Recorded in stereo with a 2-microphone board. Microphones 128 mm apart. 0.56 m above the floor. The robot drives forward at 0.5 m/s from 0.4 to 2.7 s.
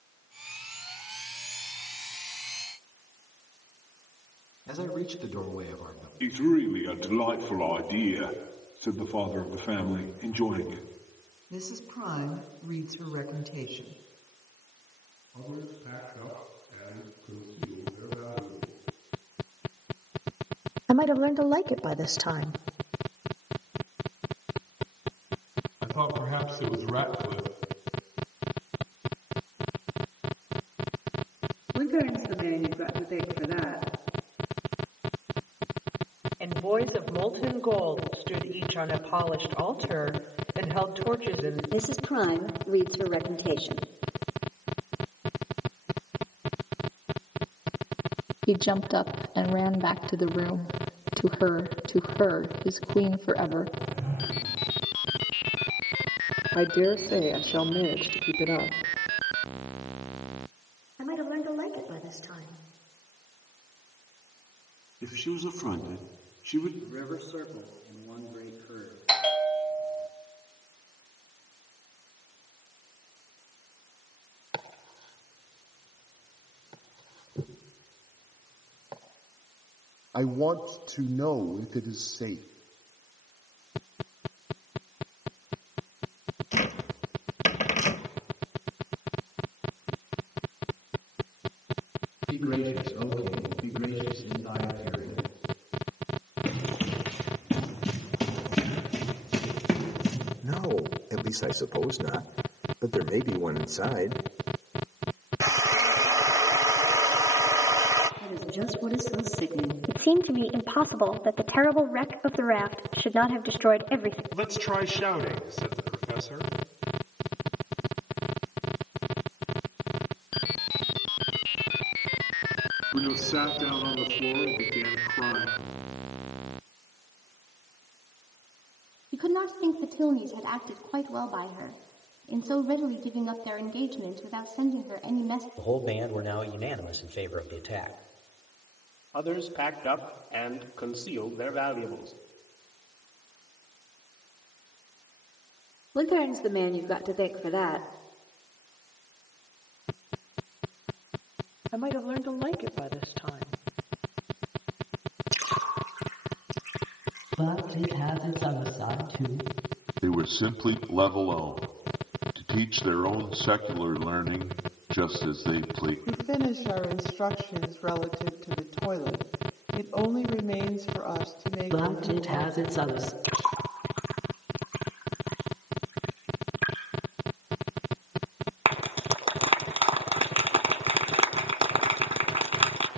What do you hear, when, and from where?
4.7 s a man speaking: 35° left (ahead or behind), 4 m
6.2 s a man speaking: 20° left (ahead or behind), 4.5 m
11.5 s a woman speaking: 30° right (ahead or behind), 4.5 m
15.3 s a man speaking: 40° right (ahead or behind), 8.5 m
20.9 s a woman speaking: 30° right (ahead or behind), 0.7 m
25.8 s a man speaking: 30° right (ahead or behind), 5 m
31.8 s a woman speaking: 20° left (ahead or behind), 6.5 m
36.4 s a woman speaking: 10° right (ahead or behind), 2.5 m
41.7 s a woman speaking: 40° left (ahead or behind), 1.8 m
48.5 s a woman speaking: 35° left (ahead or behind), 0.9 m
53.8 s a whoosh: 15° right (ahead or behind), 3 m
56.5 s a woman speaking: 35° left (ahead or behind), 1.5 m
61.0 s a woman speaking: 20° right (ahead or behind), 6.5 m
65.0 s a man speaking: 25° left (ahead or behind), 4.5 m
66.8 s a man speaking: 25° left (ahead or behind), 7 m
69.1 s a bell: 10° right (ahead or behind), 1.3 m
74.5 s chopping: 40° right (ahead or behind), 1.1 m
80.1 s a man speaking: 35° right (ahead or behind), 0.7 m
86.5 s a cupboard door: 75° left (ahead or behind), 0.6 m
92.3 s a man speaking: 35° left (ahead or behind), 5.5 m
96.5 s running footsteps: 10° left (ahead or behind), 10 m; by 100.2 s centre (ahead or behind), 9 m
100.4 s a man speaking: 25° right (ahead or behind), 1.3 m
105.4 s a drill: 25° right (ahead or behind), 0.9 m
108.2 s a woman speaking: 20° left (ahead or behind), 5 m
109.9 s a woman speaking: 10° left (ahead or behind), 0.9 m
114.3 s a man speaking: centre (ahead or behind), 3.5 m
122.9 s a man speaking: 25° left (ahead or behind), 4.5 m
129.1 s a woman speaking: 30° right (ahead or behind), 1.4 m
135.6 s a man speaking: 50° left (ahead or behind), 2.0 m
139.1 s a man speaking: 40° left (ahead or behind), 2.5 m
145.9 s a woman speaking: 35° left (ahead or behind), 1.7 m
151.7 s a woman speaking: 10° left (ahead or behind), 1.3 m
155.3 s a splash: 25° right (ahead or behind), 9 m
157.4 s a man speaking: 40° right (ahead or behind), 5 m
160.0 s a man speaking: 40° right (ahead or behind), 1.0 m
166.1 s a woman speaking: 30° left (ahead or behind), 2.5 m
171.7 s a man speaking: centre (ahead or behind), 4.5 m
173.2 s a splash: 15° right (ahead or behind), 4 m
178.7 s a clap: 50° right (ahead or behind), 1.5 m